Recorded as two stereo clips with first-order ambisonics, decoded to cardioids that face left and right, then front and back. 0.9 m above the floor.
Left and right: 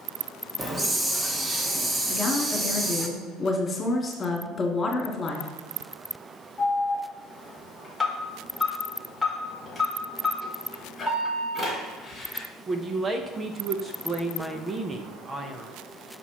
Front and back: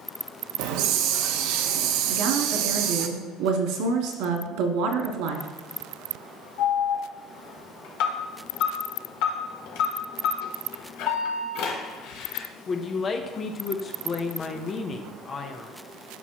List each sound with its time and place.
0.6 s a hiss: 165° right, 0.8 m
2.1 s a woman speaking: 160° left, 1.8 m
6.6 s an alarm: 5° left, 1.9 m
12.7 s a man speaking: 35° right, 0.8 m